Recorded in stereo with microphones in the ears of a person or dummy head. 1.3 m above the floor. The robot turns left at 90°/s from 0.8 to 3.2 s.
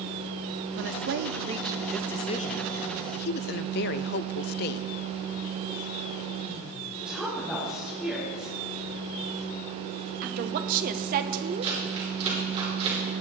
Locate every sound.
0.8 s a woman speaking: 75° right, 0.5 m; by 4.9 s 70° left, 0.5 m
7.0 s a woman speaking: centre (ahead or behind), 4 m
10.2 s a woman speaking: 45° right (ahead or behind), 0.9 m
11.6 s crumpling: 30° right (ahead or behind), 5 m